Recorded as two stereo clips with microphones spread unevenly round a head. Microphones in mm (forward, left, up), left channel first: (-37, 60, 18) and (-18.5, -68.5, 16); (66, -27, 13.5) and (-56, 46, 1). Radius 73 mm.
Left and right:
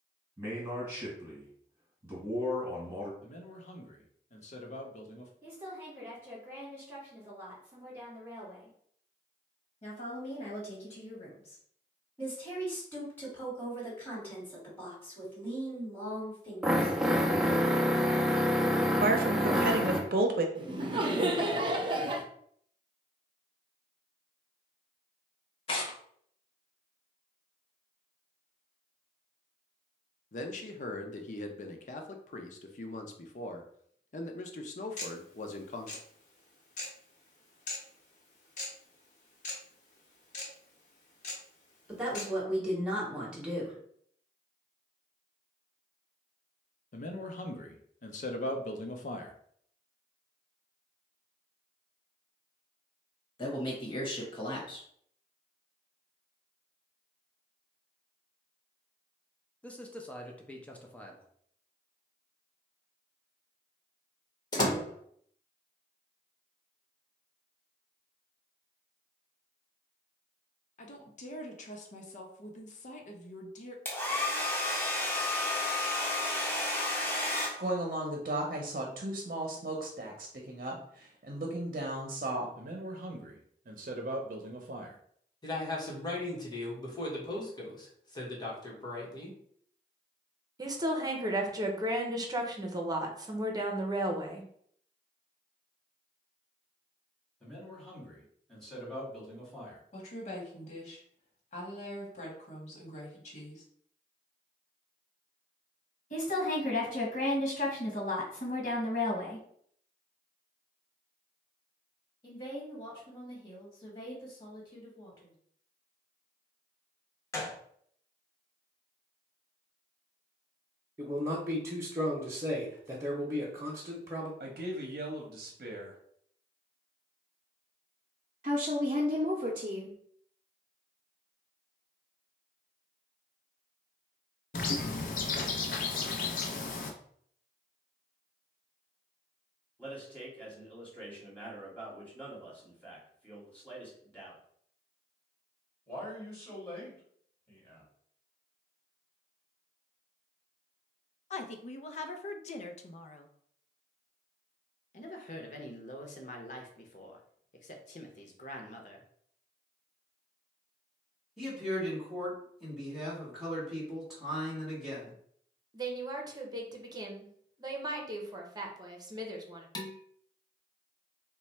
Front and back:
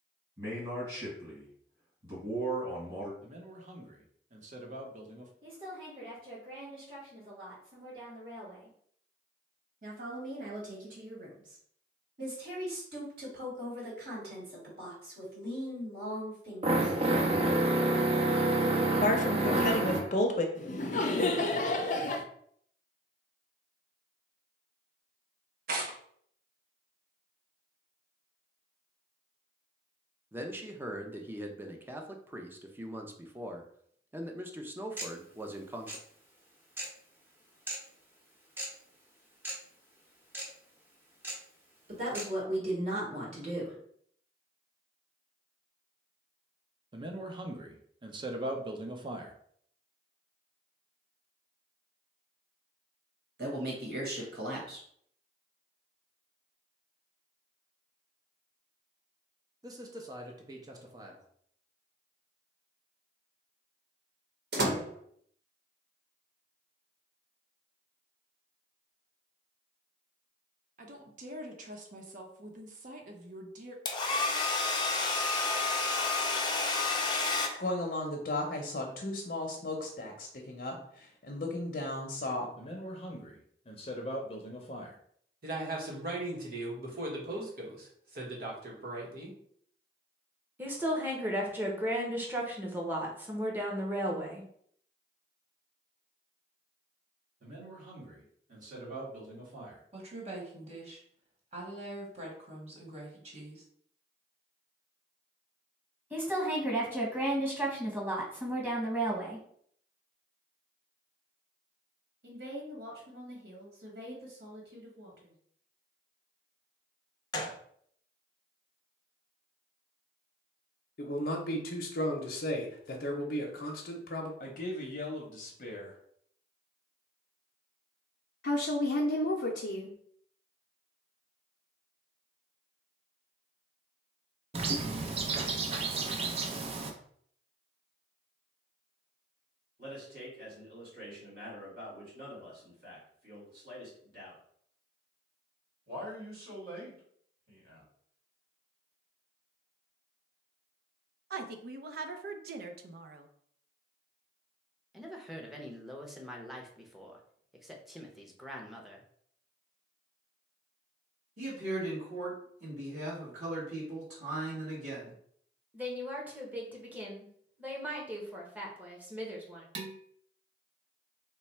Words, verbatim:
Maynard Shipley, The War on Water. The men were hungry and set about building a. He still hankered after a grand destruction of the lot somewhere down the railway. Now follow me and I will take you to your rooms. Miss Terry stooped to poke over the contents of the box with lean, long fingers. Far from coquetting with Goldwyn. Then she heard that he had been a Catholic priest a few months before, and that Mister Snowford was in con- But that was what we did not want to do. The men were hungry and set about building a fire. That will make the airship collapse. This is decided to be justifiable. I don't dare to trust myself within sight of your dear... Going along the dock, I saw two small smokestacks sticking up, and looking down saw... The men were hungry and set about building a fire. Did I have some writing to do before the post goes? Said the doctor brightly. He still hankered after a grand destruction of the lot somewhere down the railway. The men were hungry and set about building a fire. Butter a baking dish, add a layer of breadcrumbs and grated cheese. He still hankered after a grand destruction of the lot somewhere down the railway. In vain the watchman on the hill surveyed the solitude of waters. It will not be too strong to say that there will be a constant problem. I gave a yell of despair. How shall we hand him over to you? Let us take as an illustration a matter about which none of us, in fact, feel the slightest doubt. Why are you so late? He asked. I think we will have her for dinner tomorrow. I never heard of any Lois in my life before, except Timothy's grandmother. He appeared in court in behalf of colored people time and again. Then you are too big to begin, though you might do for a fat boy if Smithers wanted.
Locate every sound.
0.4 s a man speaking: 150° right, 2 m
3.2 s a man speaking: 120° left, 1.0 m
5.4 s a woman speaking: 150° right, 1.7 m
9.8 s a woman speaking: 140° left, 1.5 m
12.2 s a woman speaking: 175° left, 2 m
16.6 s a drill: 170° right, 0.5 m
19.0 s a woman speaking: 75° right, 0.6 m
20.6 s laughter: 45° right, 0.6 m
25.7 s tearing paper: 140° left, 0.8 m
30.3 s a man speaking: 80° left, 0.6 m
35.0 s ticking: 75° left, 0.8 m
41.9 s a woman speaking: 165° right, 1.7 m
46.9 s a man speaking: 100° left, 0.6 m
53.4 s a man speaking: 150° left, 1.5 m
59.6 s a man speaking: 170° left, 0.6 m
64.5 s a door slam: 155° left, 1.5 m
70.8 s a woman speaking: 120° left, 0.9 m
73.8 s a hair dryer: 25° left, 0.5 m
77.6 s a woman speaking: 55° right, 0.7 m
82.6 s a man speaking: 85° right, 0.6 m
85.4 s a man speaking: 155° left, 1.3 m
90.6 s a woman speaking: 140° right, 0.9 m
97.4 s a man speaking: 175° right, 2.0 m
99.9 s a woman speaking: 115° left, 1.3 m
106.1 s a woman speaking: 75° left, 1.4 m
112.2 s a woman speaking: 155° left, 1.8 m
117.3 s a gunshot: 30° left, 0.5 m
121.0 s a man speaking: 10° right, 0.7 m
124.4 s a man speaking: 65° right, 0.7 m
128.4 s a woman speaking: 30° right, 0.6 m
134.5 s a bird: 100° left, 0.5 m
139.8 s a man speaking: 175° left, 2 m
145.9 s a man speaking: 165° left, 2 m
151.3 s a woman speaking: 135° left, 0.5 m
154.9 s a woman speaking: 60° left, 0.7 m
161.4 s a man speaking: 170° right, 1.6 m
165.7 s a woman speaking: 135° right, 0.9 m
169.8 s dishes clattering: 155° left, 0.7 m